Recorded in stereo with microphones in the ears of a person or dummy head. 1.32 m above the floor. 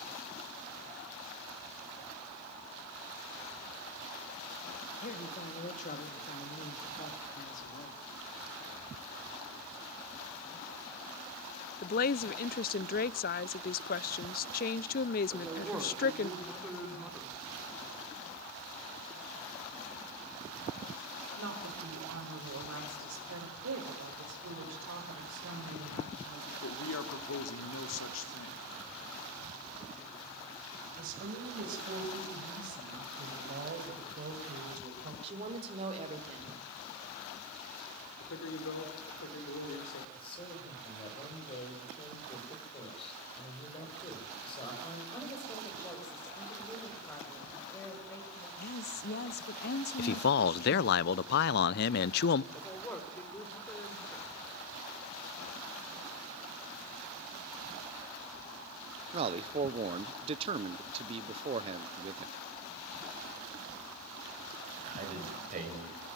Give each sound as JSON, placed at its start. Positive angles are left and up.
{"t": 5.0, "sound": "a man speaking", "side_deg": 45, "distance_m": 2.5}
{"t": 11.8, "sound": "a woman speaking", "side_deg": 45, "distance_m": 0.5}
{"t": 15.3, "sound": "a man speaking", "side_deg": -5, "distance_m": 4.5}
{"t": 21.4, "sound": "a woman speaking", "side_deg": -75, "distance_m": 6.0}
{"t": 26.6, "sound": "a man speaking", "side_deg": 85, "distance_m": 2.5}
{"t": 31.0, "sound": "a woman speaking", "side_deg": -50, "distance_m": 6.0}
{"t": 35.2, "sound": "a woman speaking", "side_deg": -35, "distance_m": 5.0}
{"t": 38.2, "sound": "a man speaking", "side_deg": 75, "distance_m": 5.0}
{"t": 40.1, "sound": "a man speaking", "side_deg": 30, "distance_m": 6.5}
{"t": 45.1, "sound": "a woman speaking", "side_deg": 15, "distance_m": 8.0}
{"t": 48.6, "sound": "a woman speaking", "side_deg": 55, "distance_m": 1.6}
{"t": 50.0, "sound": "a man speaking", "side_deg": 55, "distance_m": 0.6}
{"t": 52.5, "sound": "a man speaking", "side_deg": 15, "distance_m": 4.0}
{"t": 59.1, "sound": "a man speaking", "side_deg": -30, "distance_m": 0.6}
{"t": 64.8, "sound": "a man speaking", "side_deg": -45, "distance_m": 5.0}